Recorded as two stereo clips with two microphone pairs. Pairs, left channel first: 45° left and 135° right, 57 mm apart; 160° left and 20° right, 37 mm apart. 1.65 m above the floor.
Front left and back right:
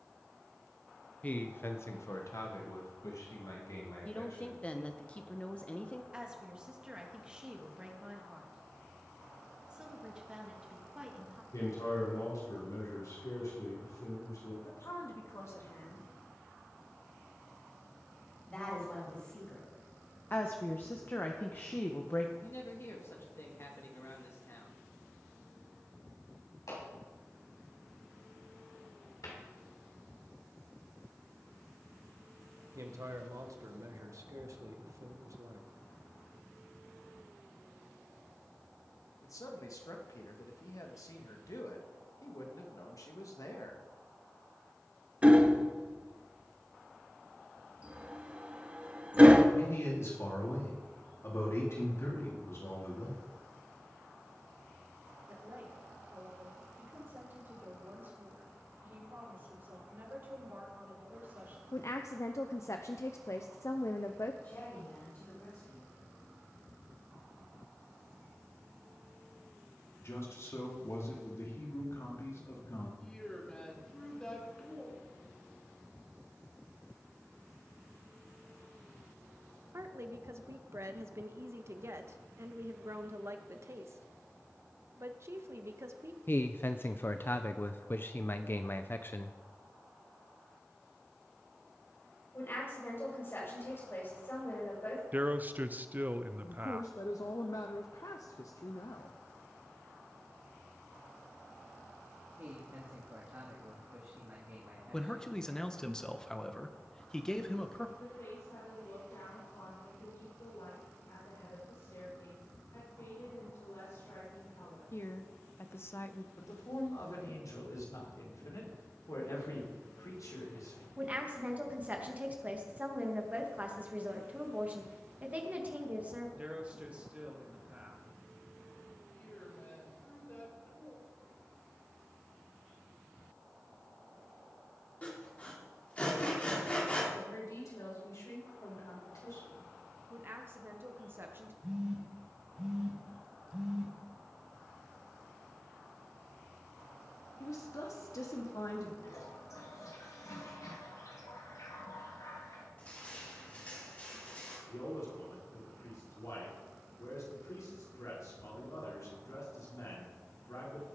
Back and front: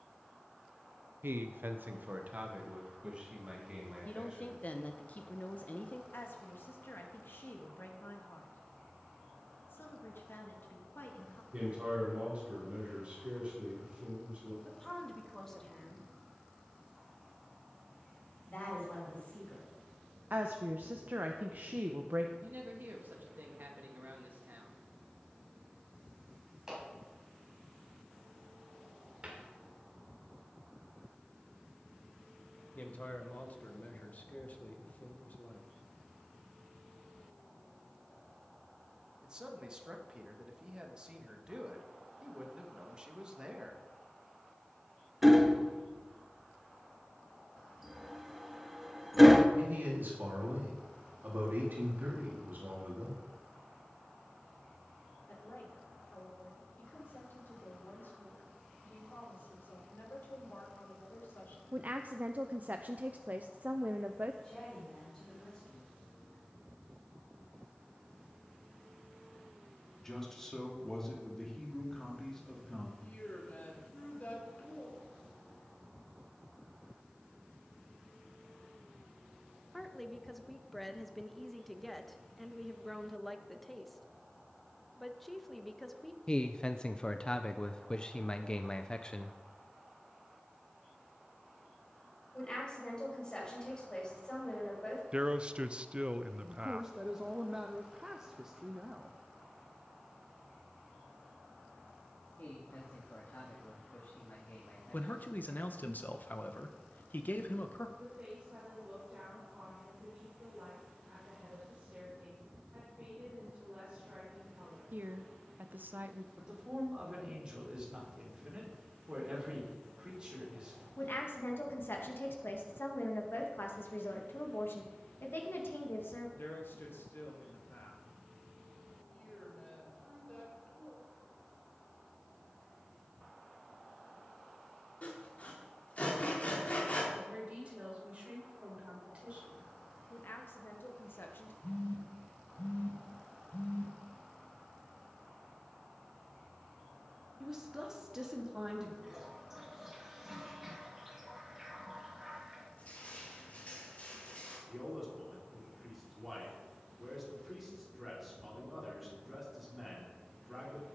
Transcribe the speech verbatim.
He fencing for a topic with which he might gain my You don't think affections. then that the keeper knows anything? As for your sister, I think she will break my heart. Silverbridge found it to be quite The impossible. entire monster measured scarcely a foot or so. The pond to be close at hand. That is like the secret. As for your sister, I think she will break. You never hear of such a thing happening around this town. The entire monster measured scarcely a foot in its length. It suddenly struck Peter that if he hadn't seen her do it, he wouldn't have known she was there. India is far away. About eighteen thirty was long ago. At length, however, he consented to go once more, and he promised himself never to embark on another such. When accidental conception takes place, some women of both. Shaggy Man to the rescue. Just so was it with the Hebrew copies of God. Here, man, through that door. Partly because wheat bread has been easy to get, and we have grown to like the taste. But chiefly because wheat. He fencing for a topic with which he might gain my affection. When accidental conception takes place, some women of both. Darrow stood still in the path. Of course, that is all a matter of past history now. He fencing for a topic with which he might gain my affection. When Hercules announced himself, however, he gave him a purpose. The face having looked down upon him beneath the light at the head of the staircase had faded into less striking color. Here, at the sight. But the form of an angel is not infinite, for every creature is. When accidental conception takes place, some women of both classes resort to abortion if they can attain the absurd. Darrow stood still in the path. Here, man, through that door. In her details, we shrink from competition. When accidental conception. He was thus disinclined to. The oldest woman, the priest's wife, wears the priest's dress, while the others, dressed as men, drag the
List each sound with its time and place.
1.2 s a man speaking: 15° right, 1.2 m; by 4.7 s 50° left, 3.5 m
4.0 s a woman speaking: 120° left, 1.0 m
6.1 s a woman speaking: 155° left, 2.5 m
11.5 s a man speaking: 35° left, 5 m
14.7 s a woman speaking: 85° left, 2.5 m
18.4 s a woman speaking: 115° left, 5.5 m
20.3 s a woman speaking: straight ahead, 1.0 m
22.4 s a man speaking: 10° left, 2.5 m
26.7 s a clap: 55° left, 7.5 m
29.2 s a cupboard door: 40° left, 3.5 m
32.8 s a man speaking: 155° right, 1.9 m
39.2 s a man speaking: 45° left, 2.0 m
45.2 s hammering: 95° right, 1.0 m
49.6 s a man speaking: 10° left, 4 m
55.3 s a woman speaking: straight behind, 6 m
61.7 s a woman speaking: 20° left, 0.7 m
64.4 s a woman speaking: 85° left, 5 m
70.0 s a man speaking: 85° left, 3.5 m
73.0 s a woman speaking: 125° left, 4 m
79.7 s a woman speaking: 110° right, 1.3 m
86.3 s a man speaking: 95° left, 0.6 m
92.3 s a woman speaking: 95° left, 7 m
95.1 s a man speaking: 75° right, 0.9 m
96.4 s a man speaking: 55° left, 0.9 m
102.4 s a man speaking: 175° right, 2.5 m
104.9 s a man speaking: 130° left, 1.3 m
108.0 s a woman speaking: 40° left, 7.5 m
114.9 s a woman speaking: 5° left, 1.0 m
116.4 s a man speaking: 45° left, 4.5 m
121.0 s a woman speaking: 165° left, 2.5 m
126.4 s a man speaking: 160° left, 3 m
129.1 s a woman speaking: 95° left, 6.5 m
135.0 s sawing: 115° left, 3 m
137.1 s a woman speaking: 40° left, 6 m
140.1 s a woman speaking: straight behind, 1.5 m
141.6 s a phone buzzing: 155° left, 4 m
147.4 s a woman speaking: 55° left, 3 m
149.0 s a toilet flushing: 60° left, 2.5 m
152.8 s crushing: 110° left, 6 m
154.7 s a man speaking: 70° left, 4.5 m